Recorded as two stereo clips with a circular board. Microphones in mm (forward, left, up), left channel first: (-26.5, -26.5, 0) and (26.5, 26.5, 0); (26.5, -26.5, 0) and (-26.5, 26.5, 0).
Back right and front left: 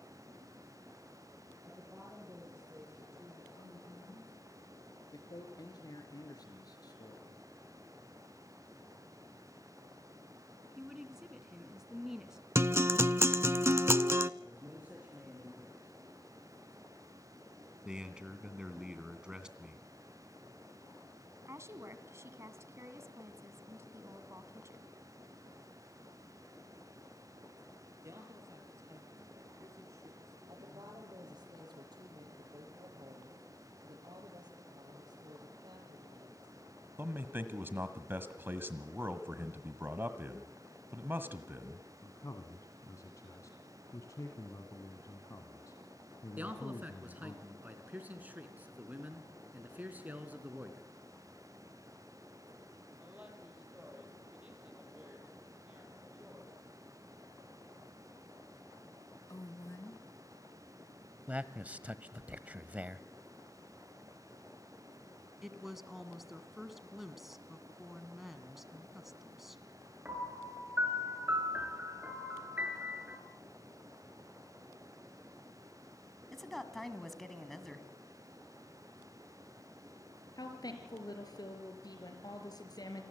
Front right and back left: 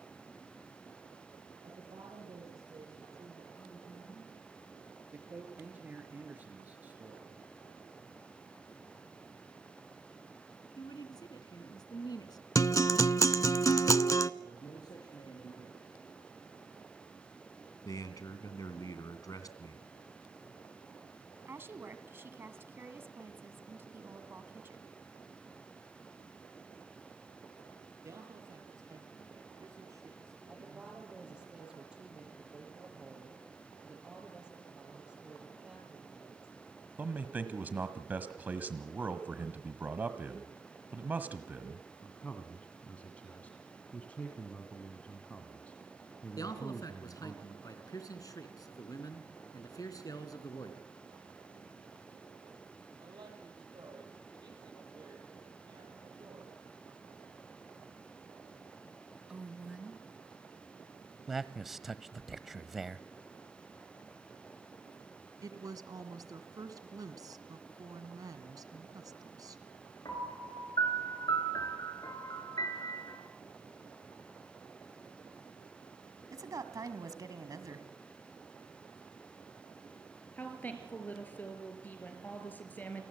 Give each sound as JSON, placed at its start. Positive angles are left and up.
{"t": 1.6, "sound": "a woman speaking", "azimuth_deg": 105, "distance_m": 8.0}
{"t": 3.5, "sound": "a woman speaking", "azimuth_deg": -90, "distance_m": 7.5}
{"t": 5.1, "sound": "a man speaking", "azimuth_deg": -155, "distance_m": 4.0}
{"t": 10.8, "sound": "a woman speaking", "azimuth_deg": -35, "distance_m": 2.0}
{"t": 12.6, "sound": "a guitar", "azimuth_deg": -5, "distance_m": 0.5}
{"t": 14.4, "sound": "a man speaking", "azimuth_deg": -25, "distance_m": 5.0}
{"t": 17.9, "sound": "a man speaking", "azimuth_deg": -30, "distance_m": 2.5}
{"t": 21.5, "sound": "a woman speaking", "azimuth_deg": 85, "distance_m": 2.0}
{"t": 28.0, "sound": "a man speaking", "azimuth_deg": 90, "distance_m": 6.0}
{"t": 30.5, "sound": "a woman speaking", "azimuth_deg": 60, "distance_m": 6.5}
{"t": 37.0, "sound": "a man speaking", "azimuth_deg": 85, "distance_m": 1.5}
{"t": 42.0, "sound": "a man speaking", "azimuth_deg": -115, "distance_m": 1.8}
{"t": 46.4, "sound": "a man speaking", "azimuth_deg": -20, "distance_m": 3.5}
{"t": 53.0, "sound": "a woman speaking", "azimuth_deg": 120, "distance_m": 7.5}
{"t": 59.3, "sound": "a woman speaking", "azimuth_deg": -150, "distance_m": 1.8}
{"t": 61.3, "sound": "a man speaking", "azimuth_deg": 55, "distance_m": 0.9}
{"t": 65.4, "sound": "a woman speaking", "azimuth_deg": 130, "distance_m": 1.8}
{"t": 70.0, "sound": "a piano", "azimuth_deg": -20, "distance_m": 3.5}
{"t": 76.3, "sound": "a woman speaking", "azimuth_deg": 140, "distance_m": 1.8}
{"t": 80.4, "sound": "a woman speaking", "azimuth_deg": -110, "distance_m": 4.5}